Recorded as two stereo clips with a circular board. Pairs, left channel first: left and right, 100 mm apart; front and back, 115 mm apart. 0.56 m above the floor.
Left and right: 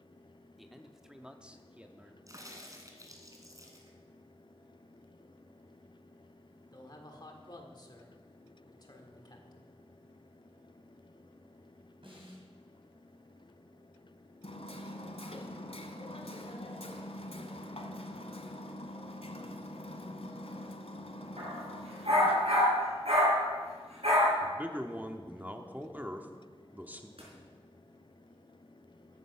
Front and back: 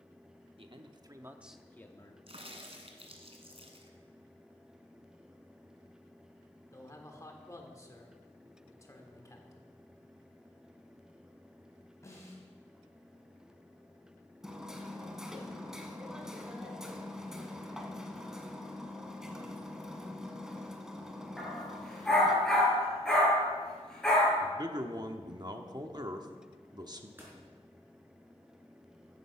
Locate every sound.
0.6 s a man speaking: straight behind, 1.0 m; by 2.2 s 20° right, 0.8 m
2.3 s a crack: 145° right, 1.9 m
6.7 s a man speaking: 55° left, 1.6 m
12.0 s a snare drum: 65° right, 3.5 m
14.4 s hammering: 95° left, 1.5 m
21.4 s a dog barking: 85° right, 4.5 m
24.4 s a man speaking: 155° right, 0.9 m
27.2 s a door slam: 105° right, 4 m